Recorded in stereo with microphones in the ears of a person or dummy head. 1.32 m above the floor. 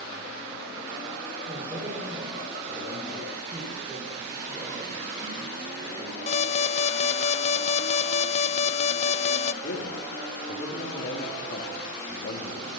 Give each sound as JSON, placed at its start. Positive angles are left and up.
{"t": 1.5, "sound": "a man speaking", "side_deg": -20, "distance_m": 5.0}
{"t": 6.3, "sound": "an alarm", "side_deg": 35, "distance_m": 0.6}
{"t": 9.6, "sound": "a man speaking", "side_deg": 55, "distance_m": 3.5}